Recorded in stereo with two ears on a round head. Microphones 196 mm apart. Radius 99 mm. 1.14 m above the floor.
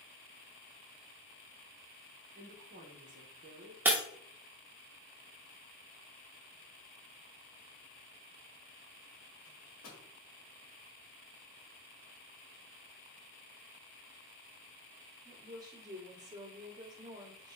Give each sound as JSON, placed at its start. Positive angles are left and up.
{"t": 2.4, "sound": "a woman speaking", "side_deg": -40, "distance_m": 1.0}
{"t": 3.9, "sound": "breaking glass", "side_deg": -10, "distance_m": 1.2}
{"t": 9.4, "sound": "a microwave", "side_deg": 70, "distance_m": 1.8}
{"t": 15.2, "sound": "a woman speaking", "side_deg": -20, "distance_m": 1.9}